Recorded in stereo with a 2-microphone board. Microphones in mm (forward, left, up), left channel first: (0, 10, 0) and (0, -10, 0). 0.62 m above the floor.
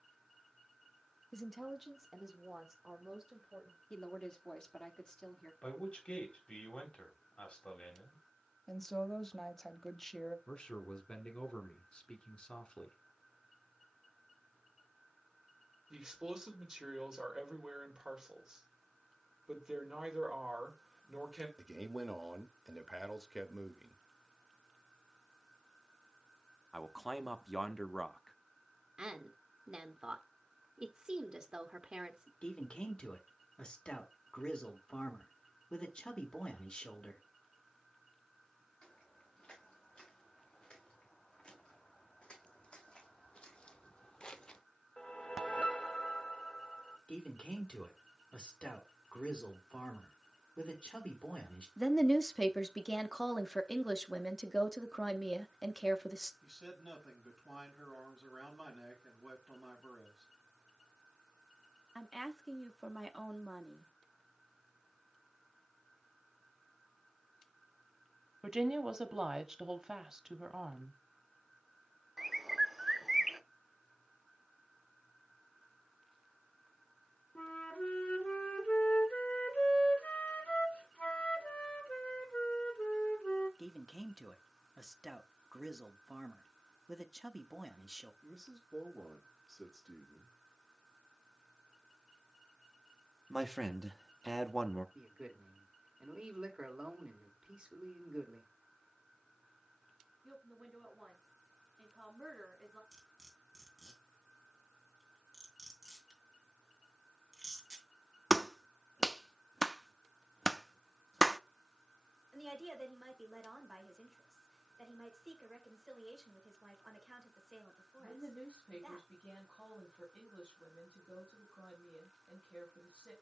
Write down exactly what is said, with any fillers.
His intelligence and his wants are most important. He lowered his voice, but I could still hear. By which gate do you enter? Asked Olenin. And so those knights had good cheer. Mercer was bending over me, speaking softly. The explosive materials are everywhere in parcels, but there neither are, nor can... The game went on, and the paddles kept moving. I will climb up yonder rock. And, Nan thought, it seemed as though her parents... Stephen came to it, a stout, grizzled farmer, with a chubby boy on his shoulder. Stephen came to it, a stout, grizzled farmer, with a chubby boy on his... Then the newspapers began calling for English women to go to the Crimea and care for the... She said nothing, but twined her arms around my neck and wept on my breast. I'm asking you for my own money. Virginia was obliged to hold fast to her arm. Stephen came to it, a stout, grizzled farmer, with a chubby boy on his shoulder. Missus Beaumont, said Stephen. My friend, add one more. Be a good man, and leave liquor alone and live peacefully and goodly. You open the window at once, and call murder is like... And the idea that he might be led on by his interests, that he might seek a reconciliation with his wife on account of the sale of the forest. Then the newspapers that... began calling for English women to go to the Crimea and care for the sick.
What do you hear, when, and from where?
1.3 s a woman speaking: 10° left (ahead or behind), 0.7 m; by 3.8 s 20° right (ahead or behind), 2.5 m
3.9 s a woman speaking: 35° left (ahead or behind), 1.6 m
5.6 s a man speaking: 65° left (ahead or behind), 3 m
8.7 s a woman speaking: 15° left (ahead or behind), 0.8 m
10.5 s a man speaking: 50° left (ahead or behind), 1.4 m
15.9 s a man speaking: 30° right (ahead or behind), 2.5 m
21.6 s a man speaking: 20° right (ahead or behind), 0.8 m
26.7 s a man speaking: 15° left (ahead or behind), 0.6 m
29.0 s a woman speaking: 45° right (ahead or behind), 0.8 m
32.4 s a man speaking: 60° left (ahead or behind), 1.4 m
38.8 s footsteps: 50° left (ahead or behind), 4 m; by 44.6 s 45° left (ahead or behind), 0.9 m
45.0 s a whoosh: 50° left (ahead or behind), 0.8 m
47.1 s a man speaking: 50° left (ahead or behind), 2 m
51.8 s a woman speaking: 35° left (ahead or behind), 0.7 m
56.4 s a man speaking: 10° left (ahead or behind), 4.5 m
62.0 s a woman speaking: 15° left (ahead or behind), 0.8 m
68.4 s a woman speaking: 30° right (ahead or behind), 1.0 m
72.2 s a bird: 10° right (ahead or behind), 0.5 m
77.3 s a flute: 80° left, 1.8 m
83.6 s a man speaking: 15° right (ahead or behind), 0.8 m
88.2 s a man speaking: 5° right (ahead or behind), 3.5 m
93.3 s a man speaking: 20° left (ahead or behind), 0.7 m
95.0 s a man speaking: 45° right (ahead or behind), 1.6 m
100.2 s a woman speaking: 5° right (ahead or behind), 4.5 m
102.9 s cutlery clinking: 10° right (ahead or behind), 3 m
108.3 s a clap: 15° left (ahead or behind), 0.5 m
112.3 s a woman speaking: 5° right (ahead or behind), 2.5 m
118.0 s a woman speaking: 60° left (ahead or behind), 3.5 m